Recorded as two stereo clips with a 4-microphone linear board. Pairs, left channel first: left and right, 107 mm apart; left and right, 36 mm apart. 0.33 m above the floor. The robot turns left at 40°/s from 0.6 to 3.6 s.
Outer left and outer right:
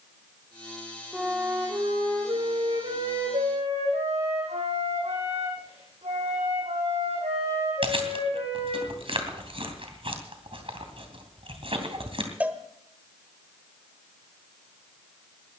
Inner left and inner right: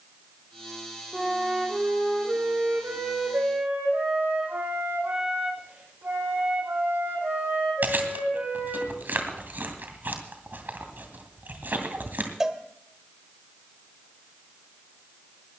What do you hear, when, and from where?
1.1 s a flute: 5° right, 4.5 m; by 8.8 s 105° right, 4.5 m
7.8 s chewing: 60° right (ahead or behind), 2.5 m
12.4 s a cowbell: 15° right (ahead or behind), 1.3 m